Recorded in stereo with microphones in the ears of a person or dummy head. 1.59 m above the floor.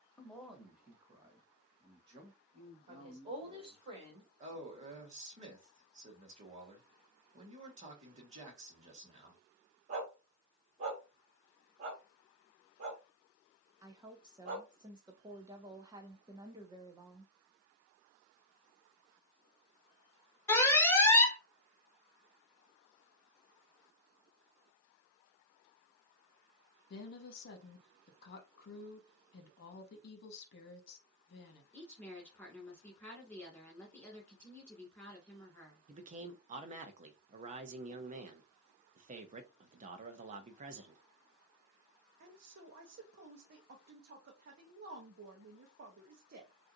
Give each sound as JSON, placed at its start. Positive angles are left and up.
{"t": 0.2, "sound": "a man speaking", "side_deg": 5, "distance_m": 1.0}
{"t": 2.9, "sound": "a woman speaking", "side_deg": -30, "distance_m": 3.0}
{"t": 4.4, "sound": "a man speaking", "side_deg": -40, "distance_m": 1.5}
{"t": 9.9, "sound": "a dog barking", "side_deg": -45, "distance_m": 2.0}
{"t": 13.8, "sound": "a woman speaking", "side_deg": -20, "distance_m": 0.6}
{"t": 20.5, "sound": "an alarm", "side_deg": 20, "distance_m": 1.6}
{"t": 26.9, "sound": "a woman speaking", "side_deg": 65, "distance_m": 1.5}
{"t": 31.7, "sound": "a woman speaking", "side_deg": 5, "distance_m": 2.0}
{"t": 35.9, "sound": "a man speaking", "side_deg": -45, "distance_m": 0.7}
{"t": 42.2, "sound": "a woman speaking", "side_deg": -55, "distance_m": 0.8}